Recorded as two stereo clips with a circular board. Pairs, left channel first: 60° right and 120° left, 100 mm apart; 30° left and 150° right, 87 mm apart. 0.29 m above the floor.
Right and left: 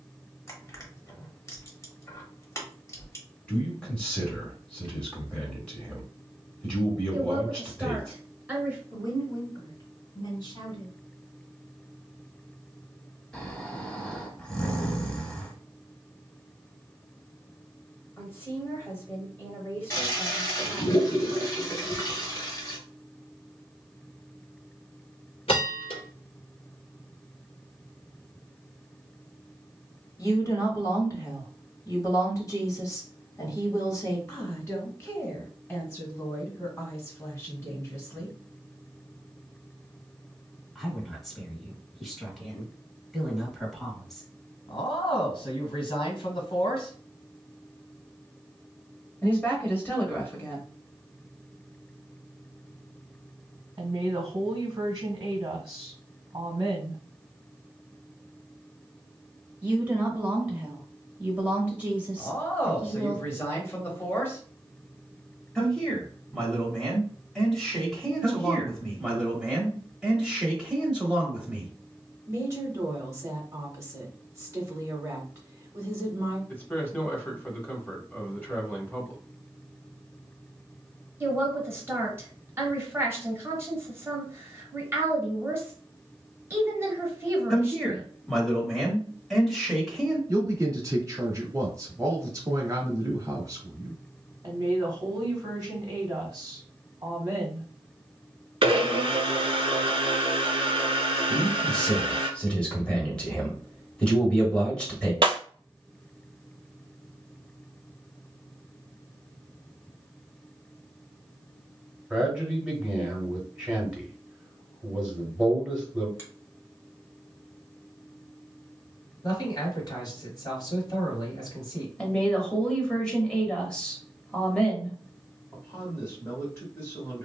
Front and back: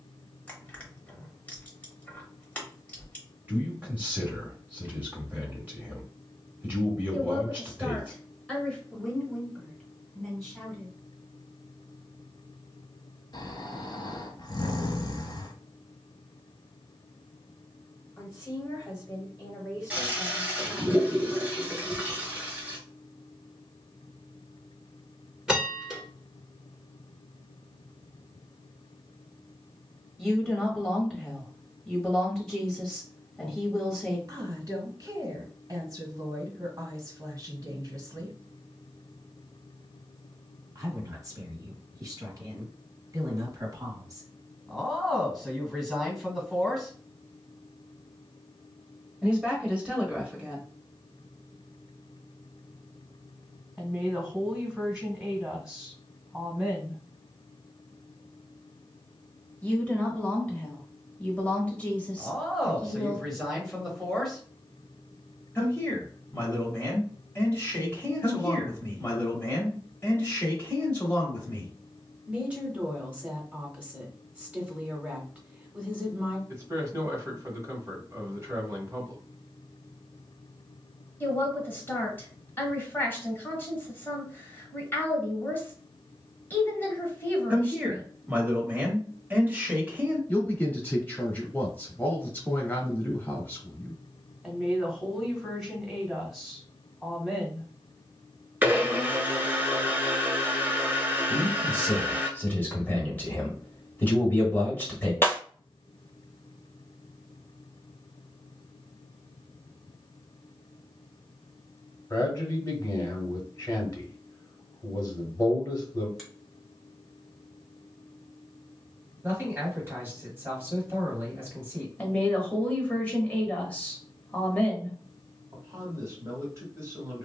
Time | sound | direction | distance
0.5 | crushing | 25° right | 0.8 m
3.5 | a man speaking | 125° right | 1.4 m
7.1 | a woman speaking | 80° left | 1.1 m
8.9 | a woman speaking | 55° right | 1.8 m
13.3 | snoring | 20° left | 0.7 m
18.2 | a woman speaking | 10° right | 1.1 m
19.9 | a toilet flushing | 90° right | 1.9 m
25.5 | a bell | 65° right | 1.2 m
30.2 | a woman speaking | 55° right | 1.7 m
34.3 | a woman speaking | 115° right | 1.7 m
40.8 | a woman speaking | 150° right | 1.4 m
44.7 | a man speaking | 60° right | 1.7 m
49.2 | a woman speaking | 90° right | 1.3 m
53.8 | a woman speaking | 150° left | 1.2 m
59.6 | a woman speaking | 70° left | 1.1 m
62.2 | a man speaking | 50° right | 1.2 m
65.5 | a man speaking | 20° left | 0.9 m
68.2 | a man speaking | 45° left | 1.0 m
72.3 | a woman speaking | 150° left | 1.0 m
76.5 | a man speaking | 120° right | 1.1 m
81.2 | a woman speaking | 75° left | 1.2 m
87.5 | a man speaking | 140° right | 0.9 m
90.3 | a man speaking | 85° left | 1.1 m
94.4 | a woman speaking | 130° left | 1.2 m
98.6 | a blender | 145° left | 0.7 m
101.3 | a man speaking | 5° left | 1.3 m
105.2 | breaking glass | 90° left | 0.6 m
112.1 | a man speaking | 50° left | 1.2 m
116.2 | a finger snap | 50° right | 1.1 m
119.2 | a man speaking | 95° right | 1.6 m
122.0 | a woman speaking | 5° left | 0.9 m
125.5 | a man speaking | 115° right | 1.5 m